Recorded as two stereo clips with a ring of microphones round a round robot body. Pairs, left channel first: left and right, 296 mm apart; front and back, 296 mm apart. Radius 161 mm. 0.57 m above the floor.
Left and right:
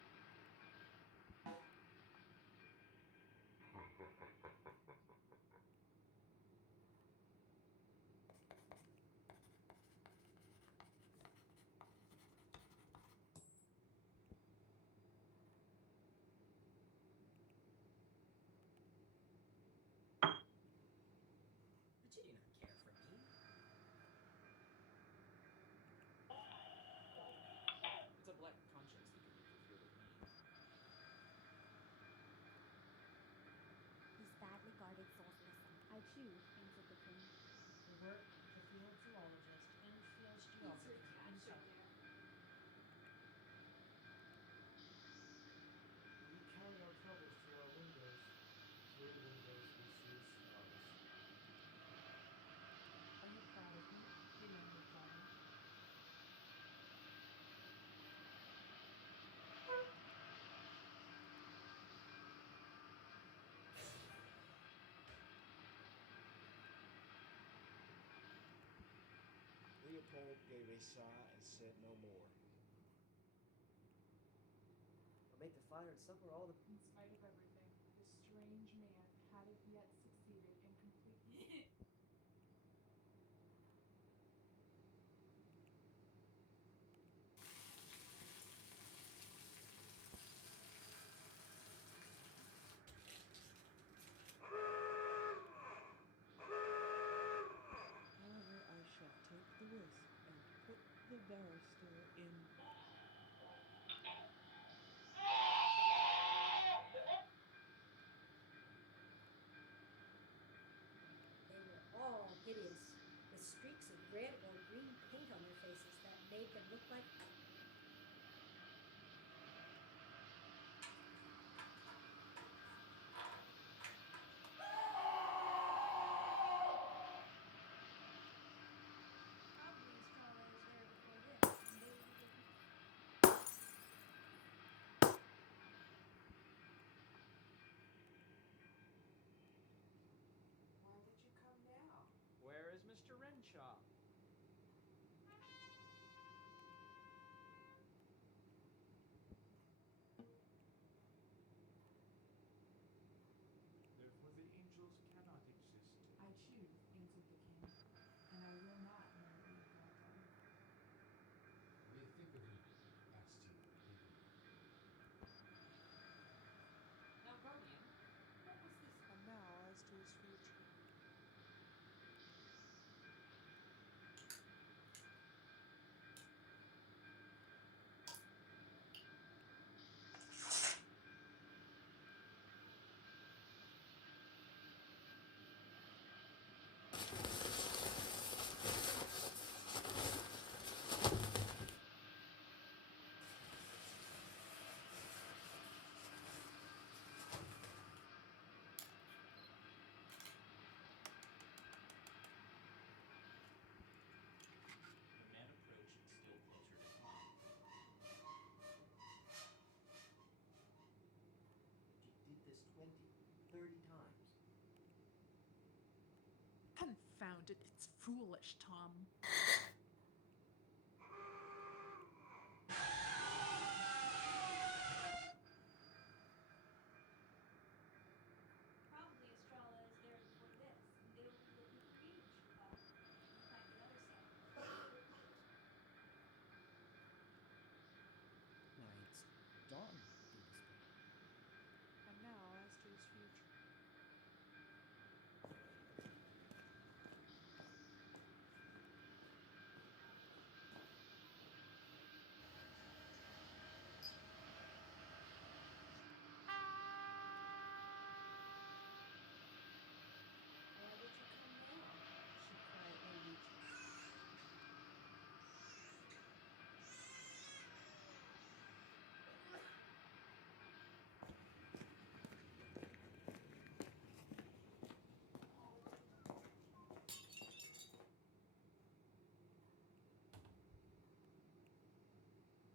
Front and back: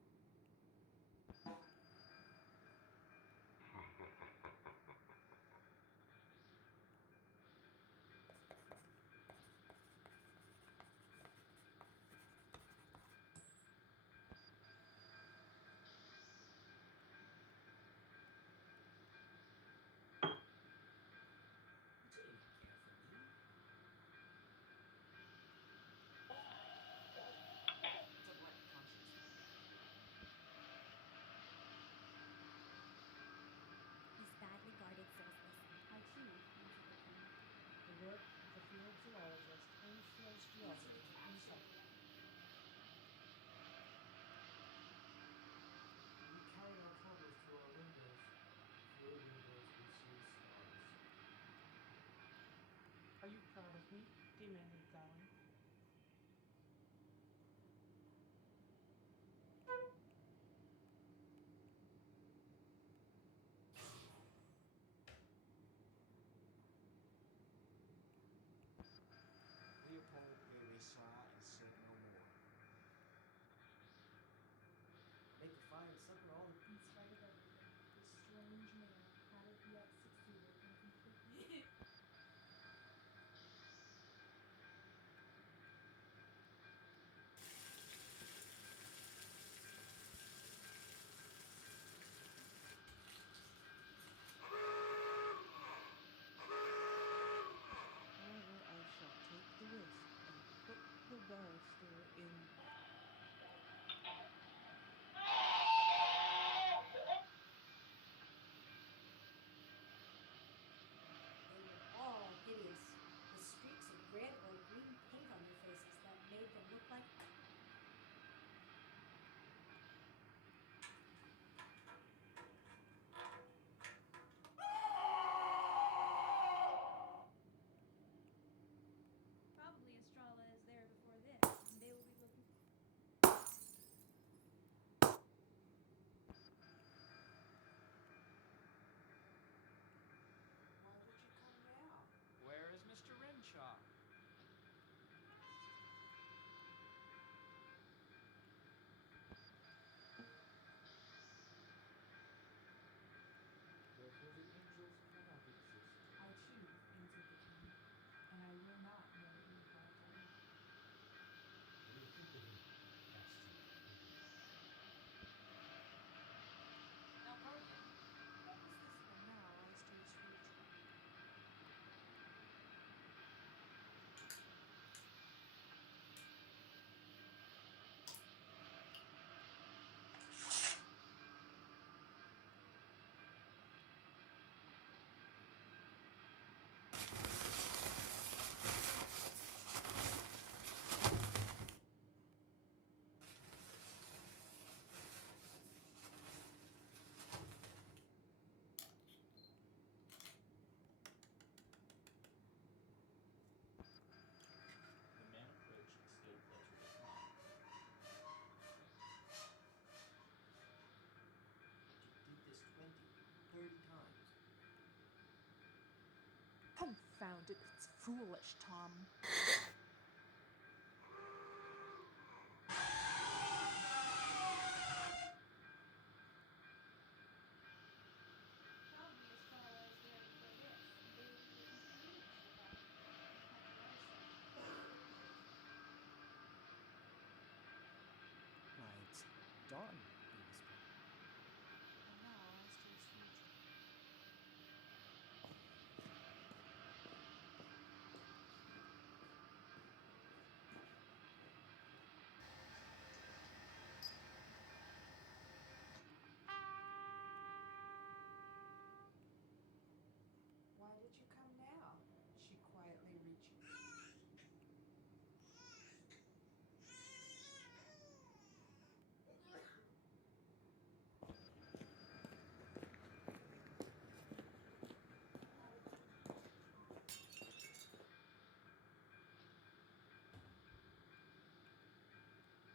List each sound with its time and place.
1.5 s a snare drum: 80° right, 3 m
3.6 s laughter: 10° right, 1.9 m
8.3 s writing: 95° left, 1.7 m
13.3 s a dropped coin: 170° left, 2 m
20.2 s a piano: 110° right, 0.5 m
22.0 s a man speaking: 145° right, 3 m
26.3 s a baby crying: 50° left, 1.0 m
28.2 s a man speaking: 160° right, 3 m
34.2 s a woman speaking: 20° right, 0.8 m
35.9 s a woman speaking: 175° right, 1.2 m
37.9 s a woman speaking: 70° left, 3 m
40.6 s a woman speaking: 30° right, 6.5 m
46.3 s a man speaking: 35° right, 6 m
53.2 s a woman speaking: 95° left, 3.5 m
59.7 s a flute: 160° right, 1.3 m
63.7 s an explosion: 145° right, 2.5 m
65.1 s a thud: 20° right, 1.6 m
69.8 s a man speaking: 155° right, 1.7 m
75.3 s a man speaking: 170° left, 2.5 m
76.7 s a woman speaking: 55° right, 6.5 m
81.2 s a giggle: 55° right, 3.5 m
87.4 s boiling: 60° left, 3 m
92.9 s sawing: 155° right, 3 m
94.4 s an alarm: 5° left, 3 m
98.2 s a woman speaking: 90° right, 0.8 m
102.6 s a baby crying: 25° right, 7 m
111.5 s a woman speaking: 145° right, 2.5 m
117.2 s boiling: 35° right, 5 m
120.8 s scissors: 130° right, 1.7 m
124.6 s a scream: 5° right, 2 m
129.6 s a woman speaking: 45° right, 1.2 m
131.4 s breaking glass: 140° left, 0.6 m
140.8 s a woman speaking: 35° left, 3.5 m
142.4 s a man speaking: 5° right, 1.1 m
145.3 s a trumpet: 45° left, 3 m
150.2 s a guitar: 140° left, 1.0 m
153.9 s a man speaking: 100° right, 1.6 m
156.2 s a woman speaking: 40° right, 3.5 m
161.8 s a man speaking: 55° right, 5 m
167.2 s a man speaking: 15° right, 5 m
169.1 s a woman speaking: 165° left, 1.2 m
174.2 s crushing: 50° right, 3.5 m
180.1 s tearing paper: 170° right, 1.6 m
186.9 s crumpling: 165° left, 1.0 m
193.2 s crumpling: 155° left, 3.5 m
198.8 s a camera shutter: 55° right, 1.8 m
200.9 s a crack: 120° right, 0.7 m
205.2 s a man speaking: 70° right, 3 m
206.5 s a squeak: 45° right, 4 m
212.0 s a man speaking: 10° left, 4 m
216.8 s a woman speaking: 105° left, 0.8 m
219.2 s a gasp: 90° left, 0.8 m
221.0 s an alarm: 55° right, 5.5 m
222.7 s a scream: 25° right, 7 m
228.9 s a woman speaking: 65° right, 6.5 m
234.4 s a cough: 105° right, 4 m
238.8 s a man speaking: 90° left, 0.6 m
242.1 s a woman speaking: 175° right, 1.3 m
245.4 s footsteps: 170° left, 0.9 m; by 252.1 s 55° right, 5 m
252.4 s a camera shutter: 10° left, 2.5 m
256.1 s a trumpet: 130° right, 0.7 m
260.8 s a woman speaking: 140° right, 3 m
263.6 s a baby crying: 80° right, 7.5 m
269.3 s a sneeze: 70° right, 3 m
271.2 s footsteps: 70° right, 1.1 m; by 278.1 s 110° left, 3 m
277.1 s dishes clattering: 165° right, 1.1 m
280.3 s a cupboard door: 95° right, 0.9 m